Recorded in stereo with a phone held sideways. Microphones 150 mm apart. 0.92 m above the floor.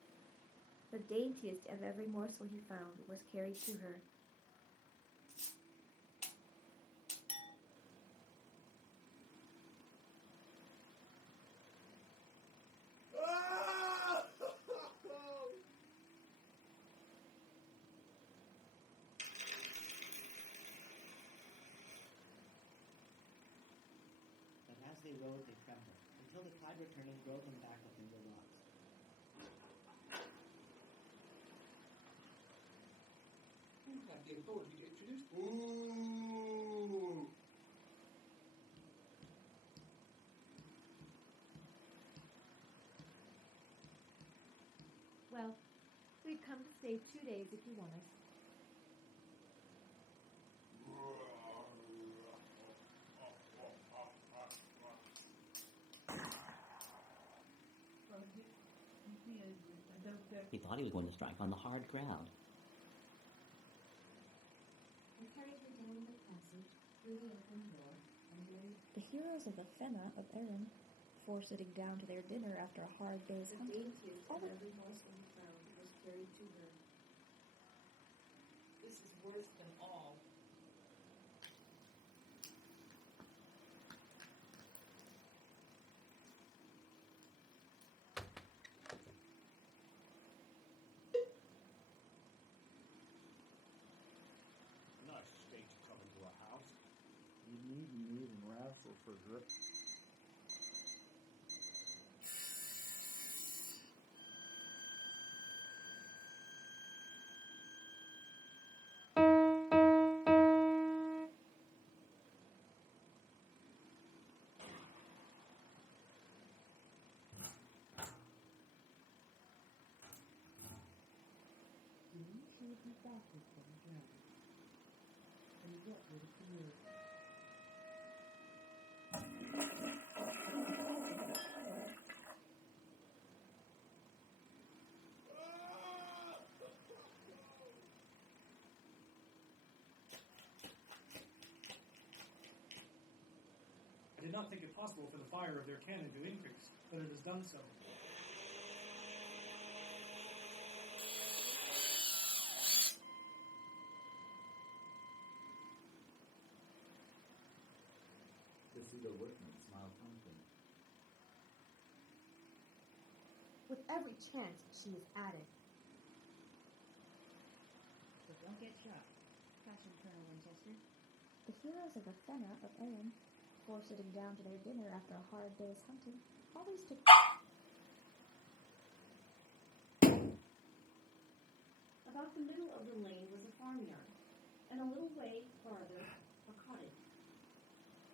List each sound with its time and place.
0.9 s a woman speaking: 10° right (ahead or behind), 1.2 m
3.5 s tearing paper: 50° left (ahead or behind), 3 m
7.3 s a clink: 40° left (ahead or behind), 0.9 m
13.1 s crying: 20° right (ahead or behind), 3.5 m
19.2 s a dropped coin: 50° right (ahead or behind), 2 m
24.7 s a man speaking: 55° left (ahead or behind), 1.9 m
29.3 s a sliding door: 15° right (ahead or behind), 3 m
33.9 s a man speaking: 40° right (ahead or behind), 4 m
35.3 s a shout: 55° right (ahead or behind), 4.5 m
38.8 s tapping: 75° right (ahead or behind), 1.1 m
45.3 s a woman speaking: 10° right (ahead or behind), 0.7 m
50.7 s laughter: 50° right (ahead or behind), 2 m
54.5 s a pop: 30° left (ahead or behind), 2.5 m
56.1 s a gunshot: 20° right (ahead or behind), 0.7 m
58.1 s a man speaking: 40° right (ahead or behind), 2.5 m
60.5 s a man speaking: 45° left (ahead or behind), 0.7 m
65.2 s a woman speaking: 70° left (ahead or behind), 2 m
68.9 s a woman speaking: 60° right (ahead or behind), 0.7 m
73.5 s a woman speaking: 65° right (ahead or behind), 4 m
78.8 s a woman speaking: 45° right (ahead or behind), 5 m
81.4 s tearing paper: 30° right (ahead or behind), 1.6 m
88.2 s a squeak: 5° right (ahead or behind), 0.7 m
91.1 s a cowbell: 5° left (ahead or behind), 1.4 m
95.0 s a man speaking: 45° left (ahead or behind), 2 m
97.4 s a man speaking: 15° right (ahead or behind), 0.7 m
99.5 s an alarm clock: 25° right (ahead or behind), 0.8 m
102.2 s sawing: 70° left (ahead or behind), 0.9 m
104.1 s a violin: 60° right (ahead or behind), 3.5 m
109.2 s a piano: centre (ahead or behind), 0.6 m
114.6 s a gunshot: 50° right (ahead or behind), 4.5 m
117.3 s a cupboard door: 10° right (ahead or behind), 1.4 m
122.1 s a woman speaking: 70° right (ahead or behind), 1.2 m
126.8 s a flute: centre (ahead or behind), 2.5 m
129.1 s a toilet flushing: 15° right (ahead or behind), 1.0 m
131.3 s a clink: 40° left (ahead or behind), 1.2 m
135.3 s crying: 55° right (ahead or behind), 1.3 m
140.1 s crumpling: 55° right (ahead or behind), 3 m
144.2 s a man speaking: 75° right (ahead or behind), 2 m
147.8 s a blender: 45° right (ahead or behind), 1.0 m
151.0 s a drill: 35° right (ahead or behind), 1.3 m
153.0 s a trumpet: 50° right (ahead or behind), 4.5 m
158.7 s a man speaking: 30° left (ahead or behind), 2 m
163.7 s a woman speaking: 25° right (ahead or behind), 1.3 m
168.3 s a woman speaking: 70° right (ahead or behind), 0.9 m
171.5 s a woman speaking: 25° left (ahead or behind), 0.9 m
177.1 s a dog barking: 35° left (ahead or behind), 0.8 m
180.0 s a thud: 65° left (ahead or behind), 0.6 m
182.1 s a woman speaking: 45° left (ahead or behind), 2.5 m
185.9 s a gasp: 55° left (ahead or behind), 1.9 m